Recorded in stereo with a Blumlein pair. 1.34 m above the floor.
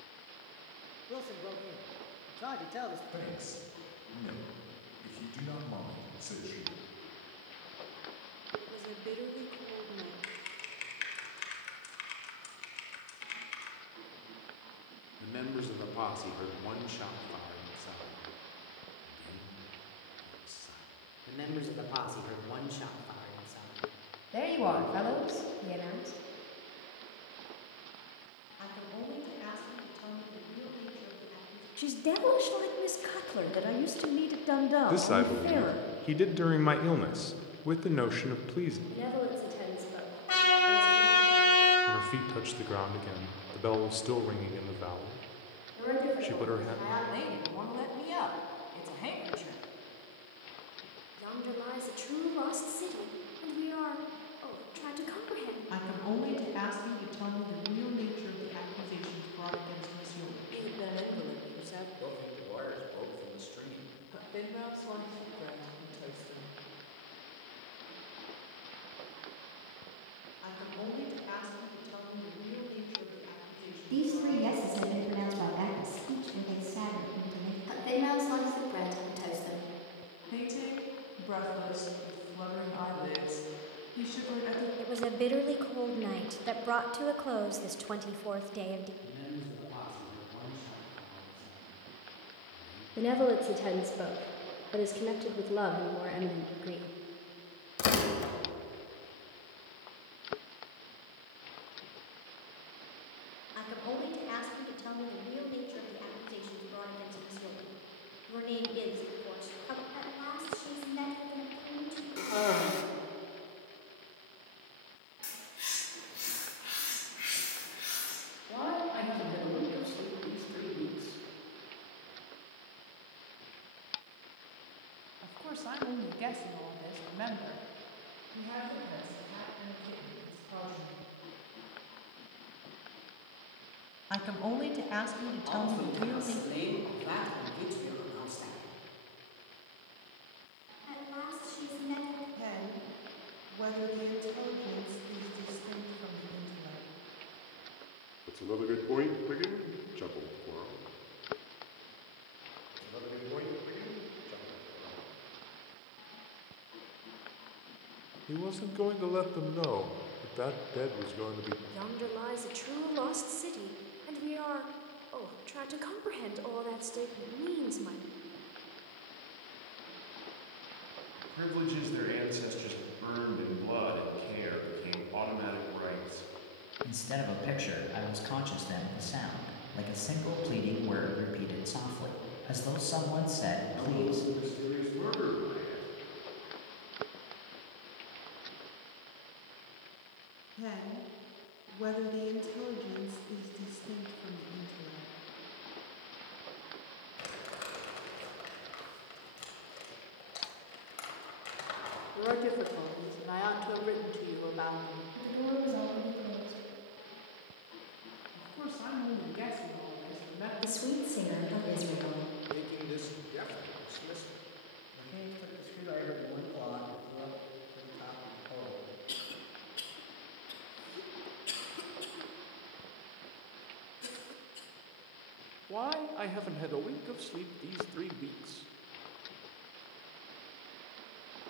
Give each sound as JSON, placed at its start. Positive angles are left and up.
{"t": 1.1, "sound": "a man speaking", "azimuth_deg": 30, "distance_m": 0.6}
{"t": 3.1, "sound": "a man speaking", "azimuth_deg": 60, "distance_m": 1.7}
{"t": 8.6, "sound": "a woman speaking", "azimuth_deg": -50, "distance_m": 0.6}
{"t": 10.2, "sound": "typing on a keyboard", "azimuth_deg": 50, "distance_m": 1.0}
{"t": 15.2, "sound": "a man speaking", "azimuth_deg": 55, "distance_m": 0.8}
{"t": 21.3, "sound": "a man speaking", "azimuth_deg": 55, "distance_m": 0.9}
{"t": 24.3, "sound": "a woman speaking", "azimuth_deg": 40, "distance_m": 1.1}
{"t": 28.6, "sound": "a woman speaking", "azimuth_deg": 65, "distance_m": 1.7}
{"t": 31.8, "sound": "a woman speaking", "azimuth_deg": 60, "distance_m": 0.6}
{"t": 34.9, "sound": "a man speaking", "azimuth_deg": 20, "distance_m": 0.6}
{"t": 38.9, "sound": "a woman speaking", "azimuth_deg": 60, "distance_m": 1.3}
{"t": 40.3, "sound": "a trumpet", "azimuth_deg": 65, "distance_m": 2.0}
{"t": 41.9, "sound": "a man speaking", "azimuth_deg": 30, "distance_m": 0.7}
{"t": 45.8, "sound": "a woman speaking", "azimuth_deg": 70, "distance_m": 2.0}
{"t": 47.1, "sound": "a woman speaking", "azimuth_deg": 50, "distance_m": 1.4}
{"t": 51.2, "sound": "a woman speaking", "azimuth_deg": 55, "distance_m": 0.9}
{"t": 55.7, "sound": "a woman speaking", "azimuth_deg": 60, "distance_m": 1.8}
{"t": 60.5, "sound": "a woman speaking", "azimuth_deg": 55, "distance_m": 1.0}
{"t": 62.0, "sound": "a man speaking", "azimuth_deg": 60, "distance_m": 1.2}
{"t": 64.1, "sound": "a woman speaking", "azimuth_deg": 50, "distance_m": 1.0}
{"t": 70.4, "sound": "a woman speaking", "azimuth_deg": 70, "distance_m": 1.7}
{"t": 73.9, "sound": "a woman speaking", "azimuth_deg": -60, "distance_m": 1.0}
{"t": 77.7, "sound": "a woman speaking", "azimuth_deg": 60, "distance_m": 2.0}
{"t": 80.3, "sound": "a woman speaking", "azimuth_deg": 60, "distance_m": 1.9}
{"t": 84.8, "sound": "a woman speaking", "azimuth_deg": -25, "distance_m": 0.7}
{"t": 89.0, "sound": "a man speaking", "azimuth_deg": 65, "distance_m": 2.5}
{"t": 93.0, "sound": "a woman speaking", "azimuth_deg": 15, "distance_m": 0.6}
{"t": 97.8, "sound": "tearing paper", "azimuth_deg": 55, "distance_m": 1.3}
{"t": 103.5, "sound": "a woman speaking", "azimuth_deg": 60, "distance_m": 1.4}
{"t": 109.9, "sound": "a woman speaking", "azimuth_deg": 65, "distance_m": 1.9}
{"t": 112.2, "sound": "a cough", "azimuth_deg": 55, "distance_m": 1.1}
{"t": 115.2, "sound": "a bird", "azimuth_deg": 70, "distance_m": 1.8}
{"t": 118.5, "sound": "a man speaking", "azimuth_deg": 70, "distance_m": 1.9}
{"t": 125.2, "sound": "a woman speaking", "azimuth_deg": -45, "distance_m": 0.9}
{"t": 128.3, "sound": "a woman speaking", "azimuth_deg": -70, "distance_m": 1.0}
{"t": 134.1, "sound": "a woman speaking", "azimuth_deg": 10, "distance_m": 0.8}
{"t": 135.4, "sound": "a man speaking", "azimuth_deg": 65, "distance_m": 2.0}
{"t": 140.9, "sound": "a woman speaking", "azimuth_deg": 65, "distance_m": 2.5}
{"t": 142.4, "sound": "a woman speaking", "azimuth_deg": -65, "distance_m": 0.9}
{"t": 148.3, "sound": "a man speaking", "azimuth_deg": 40, "distance_m": 0.6}
{"t": 152.7, "sound": "a man speaking", "azimuth_deg": 65, "distance_m": 1.6}
{"t": 158.3, "sound": "a man speaking", "azimuth_deg": 20, "distance_m": 0.6}
{"t": 161.7, "sound": "a woman speaking", "azimuth_deg": -40, "distance_m": 0.6}
{"t": 171.2, "sound": "a man speaking", "azimuth_deg": -65, "distance_m": 1.0}
{"t": 176.8, "sound": "a man speaking", "azimuth_deg": 50, "distance_m": 1.5}
{"t": 183.7, "sound": "a man speaking", "azimuth_deg": 60, "distance_m": 2.0}
{"t": 190.6, "sound": "a woman speaking", "azimuth_deg": 50, "distance_m": 1.6}
{"t": 197.2, "sound": "crumpling", "azimuth_deg": 55, "distance_m": 1.4}
{"t": 202.2, "sound": "a woman speaking", "azimuth_deg": 55, "distance_m": 0.9}
{"t": 205.2, "sound": "a woman speaking", "azimuth_deg": -70, "distance_m": 1.1}
{"t": 208.3, "sound": "a woman speaking", "azimuth_deg": 60, "distance_m": 1.9}
{"t": 210.6, "sound": "a woman speaking", "azimuth_deg": 70, "distance_m": 1.7}
{"t": 212.5, "sound": "a man speaking", "azimuth_deg": 60, "distance_m": 1.1}
{"t": 214.9, "sound": "a man speaking", "azimuth_deg": 60, "distance_m": 1.6}
{"t": 219.1, "sound": "a cough", "azimuth_deg": 65, "distance_m": 0.9}
{"t": 225.7, "sound": "a man speaking", "azimuth_deg": -30, "distance_m": 0.5}